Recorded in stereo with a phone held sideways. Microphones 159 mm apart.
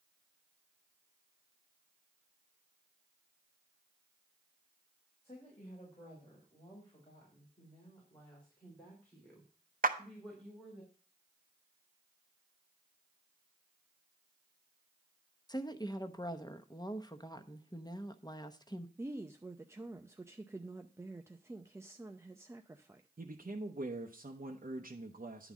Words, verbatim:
Say that you had a brother, long forgotten, who now at last came back to you to be what you were then. Say that you had a brother, long forgotten, who now at last came. These were the charms which he could not bear to think his son had sacrificed. He became aware of someone urging a glass of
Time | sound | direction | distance
5.2 | a woman speaking | 40° left (ahead or behind) | 5 m
9.8 | a clap | 65° right (ahead or behind) | 0.8 m
15.5 | a woman speaking | 25° left (ahead or behind) | 0.8 m
19.0 | a woman speaking | 15° right (ahead or behind) | 0.6 m
23.2 | a man speaking | 60° right (ahead or behind) | 0.8 m